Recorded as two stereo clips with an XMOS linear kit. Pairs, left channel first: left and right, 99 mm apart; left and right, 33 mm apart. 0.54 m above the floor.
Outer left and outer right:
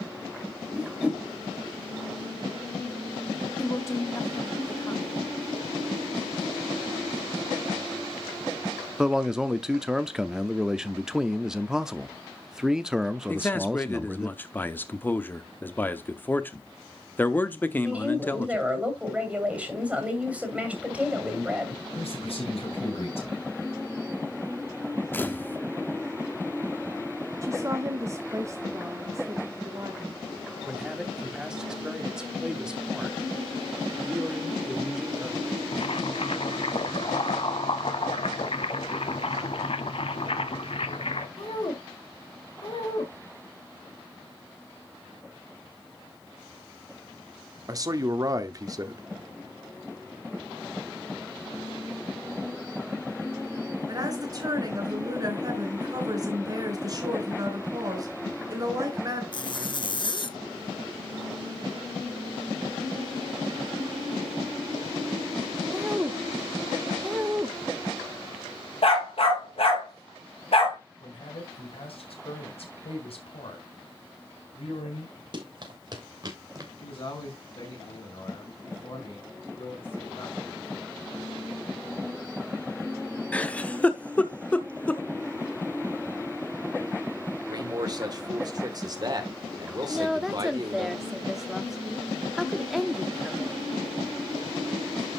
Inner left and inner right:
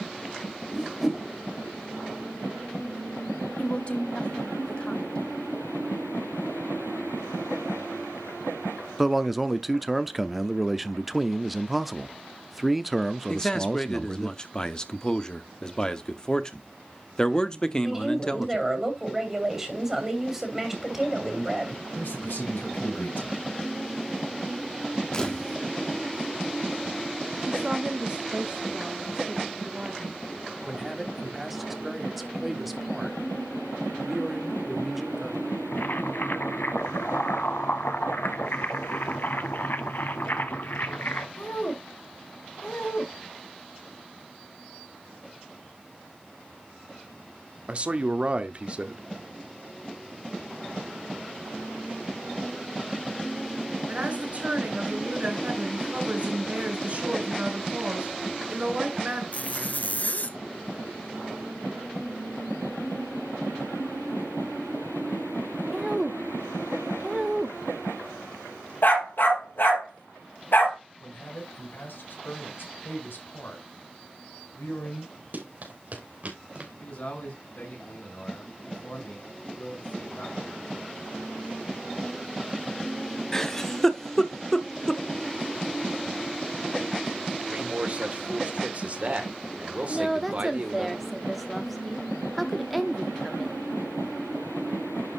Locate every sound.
0.7 s a whoosh: 10° right (ahead or behind), 2.5 m
3.6 s a woman speaking: 30° left (ahead or behind), 1.0 m
9.0 s a man speaking: 5° right (ahead or behind), 0.6 m
13.3 s a man speaking: 20° left (ahead or behind), 0.8 m
17.8 s a woman speaking: 10° right (ahead or behind), 2.5 m
21.9 s a man speaking: 75° left (ahead or behind), 5.5 m
25.1 s a camera shutter: 20° left (ahead or behind), 1.0 m
27.4 s a woman speaking: 30° right (ahead or behind), 0.8 m
30.6 s a man speaking: 5° right (ahead or behind), 1.5 m
35.7 s boiling: 70° left (ahead or behind), 0.9 m
41.4 s a woman speaking: 65° left (ahead or behind), 2.5 m
47.7 s a man speaking: 40° right (ahead or behind), 0.9 m
53.9 s a woman speaking: 40° right (ahead or behind), 4 m
59.3 s a zipper: 50° left (ahead or behind), 0.6 m
65.7 s a woman speaking: 20° right (ahead or behind), 0.7 m
68.8 s a dog barking: 75° left (ahead or behind), 3 m
71.0 s a man speaking: 80° left, 3.5 m
75.3 s running footsteps: 55° right (ahead or behind), 4.5 m; by 76.7 s 40° right (ahead or behind), 3 m
76.8 s a man speaking: 60° left (ahead or behind), 4.5 m
83.3 s a giggle: 15° left (ahead or behind), 0.9 m
87.5 s a man speaking: 45° right (ahead or behind), 1.8 m
89.9 s a woman speaking: 5° right (ahead or behind), 0.7 m